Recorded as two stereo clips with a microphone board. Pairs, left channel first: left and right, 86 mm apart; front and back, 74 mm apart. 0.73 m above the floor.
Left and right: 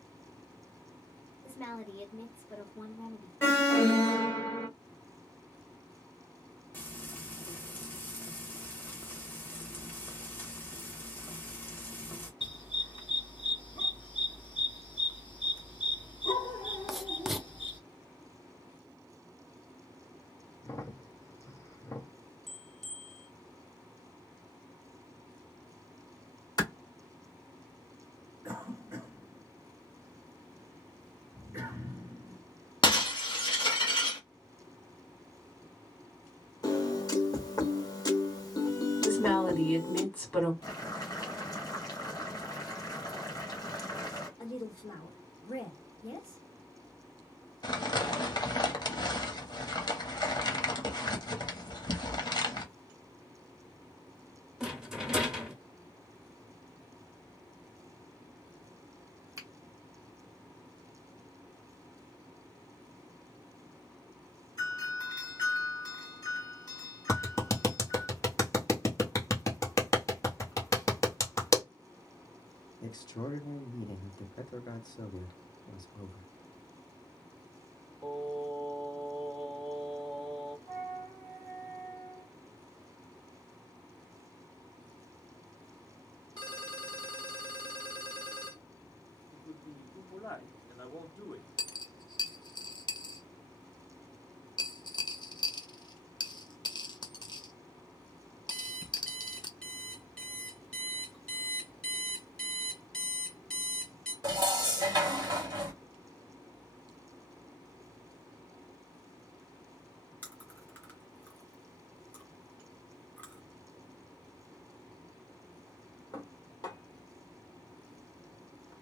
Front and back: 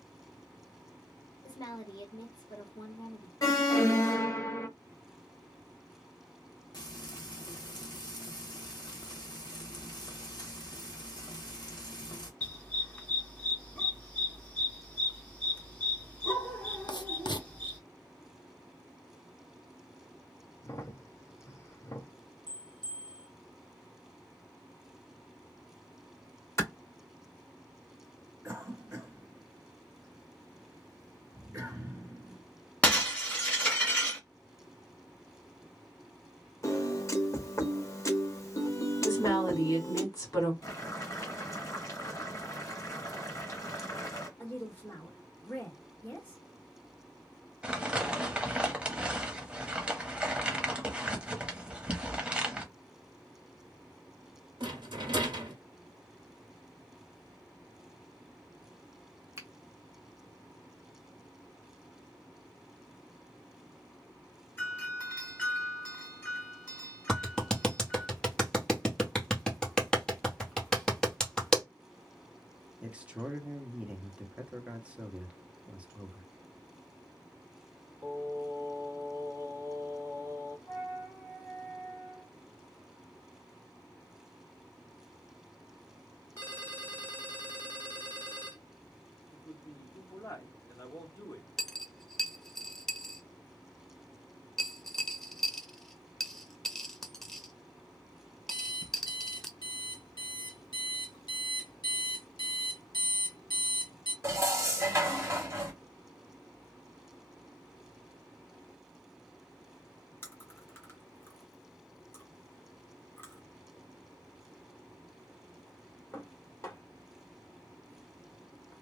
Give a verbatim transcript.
This malady admits but of one remedy. Malady admits but of a little flower, red, yes? Extraordinary meeting of the Petrograd Soviet was over. It would be too polite, and I won't do it.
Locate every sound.
1.4 s a woman speaking: 25° left, 1.1 m
3.4 s an alarm: 35° left, 1.3 m
6.7 s frying: 25° left, 1.2 m
12.4 s a dog barking: 70° left, 1.8 m
16.9 s writing: straight ahead, 0.6 m
20.6 s a crack: 40° left, 0.5 m
22.5 s a bell: 5° left, 0.7 m
26.6 s a clap: 50° left, 1.6 m
28.4 s a cough: 145° right, 1.4 m
32.8 s breaking glass: 70° left, 1.5 m
36.6 s a piano: 45° left, 0.8 m
39.0 s a woman speaking: 25° left, 1.9 m
40.6 s boiling: 45° left, 1.7 m
44.4 s a woman speaking: 70° left, 1.4 m
47.6 s crumpling: 105° left, 0.8 m
54.6 s a rattle: 175° right, 1.1 m
59.4 s a finger snap: 135° right, 1.0 m
64.6 s a doorbell: 60° left, 1.8 m
67.1 s a clap: 75° left, 1.0 m
72.8 s a man speaking: 110° left, 0.8 m
78.0 s singing: 170° left, 1.1 m
80.7 s a flute: 65° left, 2 m
86.4 s a ringtone: 55° left, 1.5 m
89.3 s a man speaking: 45° left, 1.2 m
91.6 s a dropped coin: 85° left, 0.6 m
98.5 s an alarm clock: 5° left, 1.1 m
104.2 s dishes clattering: 125° right, 1.1 m
110.2 s chewing: 35° left, 1.1 m
116.1 s dishes clattering: 50° left, 1.6 m